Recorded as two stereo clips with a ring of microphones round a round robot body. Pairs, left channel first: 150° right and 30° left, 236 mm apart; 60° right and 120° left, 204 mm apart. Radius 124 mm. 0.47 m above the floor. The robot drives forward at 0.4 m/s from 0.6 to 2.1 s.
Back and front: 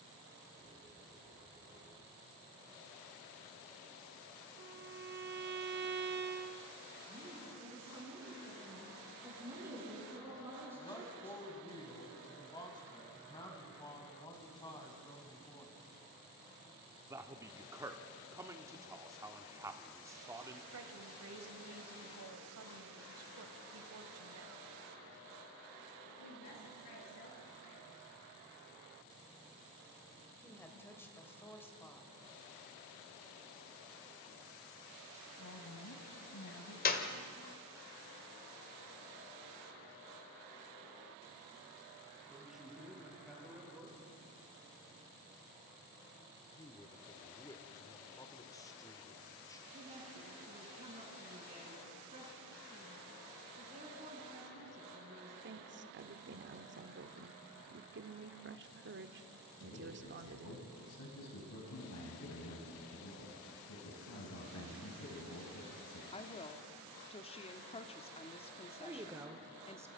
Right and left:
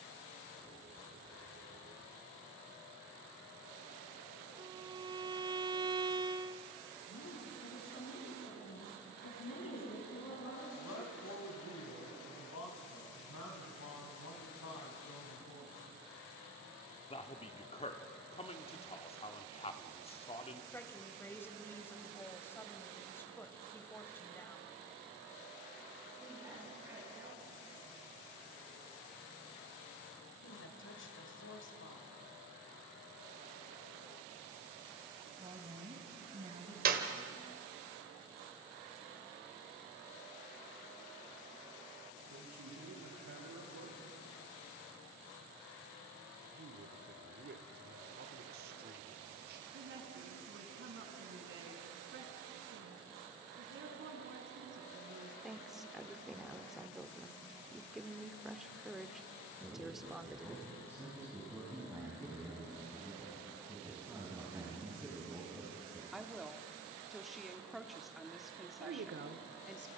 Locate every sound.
4.6 s a violin: 55° left, 0.9 m
7.1 s a woman speaking: 50° right, 7.5 m
10.8 s a man speaking: 75° right, 4 m
17.1 s a man speaking: 35° right, 1.2 m
20.7 s a woman speaking: 20° left, 2.5 m
26.2 s a woman speaking: 160° right, 9 m
30.4 s a woman speaking: 70° right, 2.5 m
35.4 s a woman speaking: 170° right, 3 m
36.9 s a clap: 165° left, 1.7 m
42.3 s a man speaking: 120° left, 10 m
46.5 s a man speaking: 140° left, 1.6 m
49.7 s a woman speaking: 90° left, 4.5 m
55.4 s a woman speaking: 30° left, 1.4 m
59.6 s a man speaking: 160° right, 4.5 m
66.1 s a woman speaking: 150° right, 1.2 m
68.8 s a woman speaking: 110° left, 1.4 m